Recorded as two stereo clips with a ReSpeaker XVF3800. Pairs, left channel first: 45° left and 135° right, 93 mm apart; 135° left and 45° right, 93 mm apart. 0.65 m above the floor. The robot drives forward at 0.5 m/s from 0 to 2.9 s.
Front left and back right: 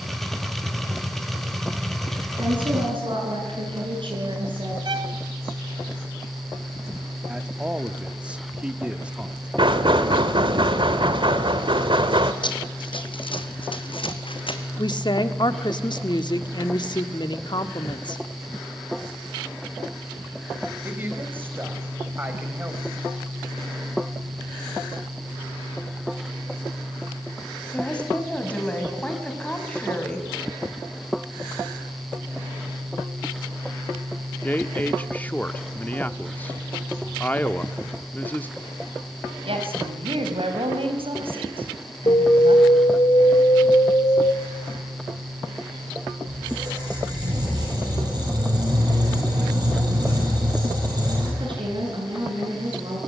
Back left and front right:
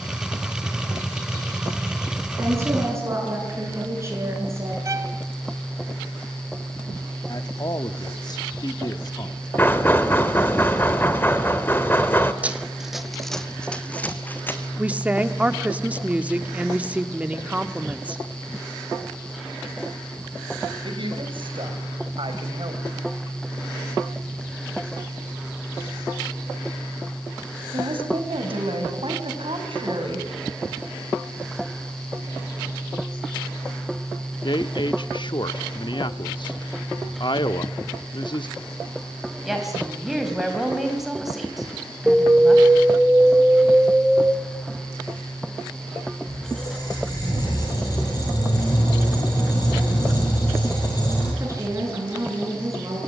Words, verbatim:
Once Sir Lancelot left the leather chair and said, "At all events, he is honest." We sang our Christmas music and received many compliments. If you get stuck, I can help you. Says Peter DeLay, quite the contrary. J H Short, Minneapolis. Iowa, Missus Yes, here's where romaine is opposite. Better luck.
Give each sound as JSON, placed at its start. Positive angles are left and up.
{"t": 2.4, "sound": "a woman speaking", "azimuth_deg": -105, "distance_m": 8.5}
{"t": 4.8, "sound": "a violin", "azimuth_deg": -100, "distance_m": 1.0}
{"t": 7.3, "sound": "a man speaking", "azimuth_deg": 150, "distance_m": 1.0}
{"t": 9.6, "sound": "knocking", "azimuth_deg": -160, "distance_m": 1.6}
{"t": 12.4, "sound": "running footsteps", "azimuth_deg": 25, "distance_m": 1.3}
{"t": 14.8, "sound": "a woman speaking", "azimuth_deg": 25, "distance_m": 1.5}
{"t": 20.8, "sound": "a woman speaking", "azimuth_deg": -65, "distance_m": 4.0}
{"t": 27.7, "sound": "a woman speaking", "azimuth_deg": -30, "distance_m": 4.5}
{"t": 34.4, "sound": "a woman speaking", "azimuth_deg": 115, "distance_m": 1.0}
{"t": 39.5, "sound": "a woman speaking", "azimuth_deg": -135, "distance_m": 4.0}
{"t": 42.1, "sound": "an alarm", "azimuth_deg": 30, "distance_m": 2.0}
{"t": 46.3, "sound": "a squeak", "azimuth_deg": 180, "distance_m": 9.5}
{"t": 51.4, "sound": "a woman speaking", "azimuth_deg": -100, "distance_m": 9.5}